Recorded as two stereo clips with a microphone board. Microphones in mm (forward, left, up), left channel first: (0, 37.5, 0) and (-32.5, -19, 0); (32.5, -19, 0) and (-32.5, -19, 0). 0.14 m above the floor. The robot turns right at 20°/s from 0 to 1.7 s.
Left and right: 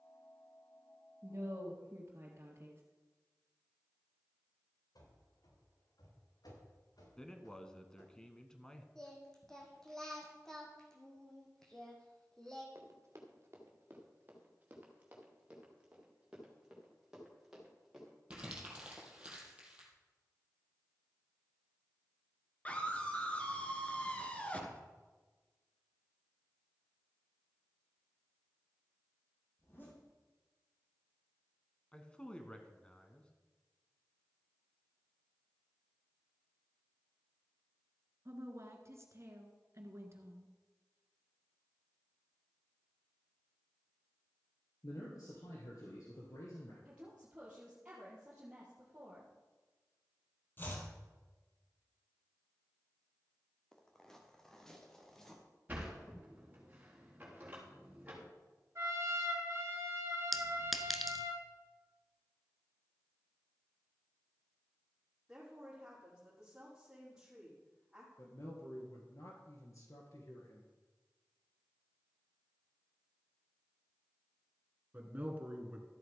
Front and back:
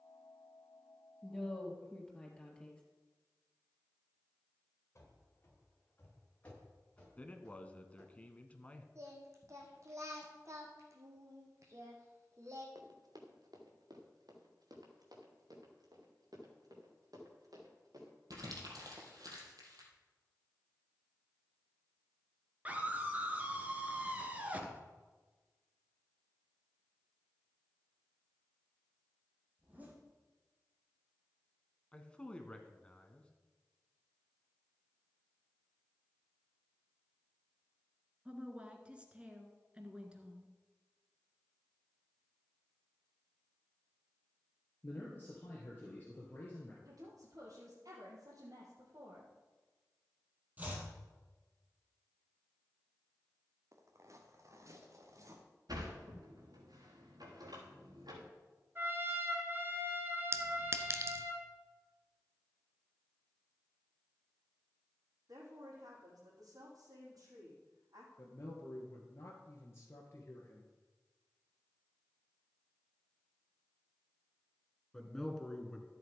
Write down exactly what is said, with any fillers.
No, replied Dantès. Then it was that there came into my I fully recognize Homer wagged his tail and went on. Minerva supplied Hercules with a brazen rack. I don't suppose she was ever in such a mess before. Therefore it happens that the self-same tree... But Melbury would not even stop to hear him. But Melbury would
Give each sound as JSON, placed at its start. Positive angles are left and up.
{"t": 1.2, "sound": "a woman speaking", "azimuth_deg": -80, "distance_m": 2.0}
{"t": 5.0, "sound": "running footsteps", "azimuth_deg": 50, "distance_m": 5.0}
{"t": 7.2, "sound": "a man speaking", "azimuth_deg": 0, "distance_m": 1.1}
{"t": 8.9, "sound": "singing", "azimuth_deg": 140, "distance_m": 2.5}
{"t": 12.8, "sound": "running footsteps", "azimuth_deg": -165, "distance_m": 3.0}
{"t": 18.3, "sound": "crumpling", "azimuth_deg": 170, "distance_m": 3.5}
{"t": 22.6, "sound": "a scream", "azimuth_deg": 120, "distance_m": 2.5}
{"t": 29.6, "sound": "a zipper", "azimuth_deg": 115, "distance_m": 4.5}
{"t": 31.9, "sound": "a man speaking", "azimuth_deg": 30, "distance_m": 1.2}
{"t": 38.2, "sound": "a woman speaking", "azimuth_deg": -115, "distance_m": 1.9}
{"t": 44.8, "sound": "a man speaking", "azimuth_deg": 60, "distance_m": 2.5}
{"t": 46.9, "sound": "a woman speaking", "azimuth_deg": 170, "distance_m": 3.5}
{"t": 50.6, "sound": "chopping", "azimuth_deg": 115, "distance_m": 3.0}
{"t": 53.7, "sound": "footsteps", "azimuth_deg": 140, "distance_m": 2.0}
{"t": 55.7, "sound": "a sliding door", "azimuth_deg": 175, "distance_m": 4.0}
{"t": 58.8, "sound": "a trumpet", "azimuth_deg": -140, "distance_m": 2.5}
{"t": 60.3, "sound": "a clink", "azimuth_deg": 150, "distance_m": 1.1}
{"t": 65.3, "sound": "a woman speaking", "azimuth_deg": 160, "distance_m": 6.0}
{"t": 68.2, "sound": "a man speaking", "azimuth_deg": 45, "distance_m": 2.0}
{"t": 74.9, "sound": "a man speaking", "azimuth_deg": -75, "distance_m": 1.9}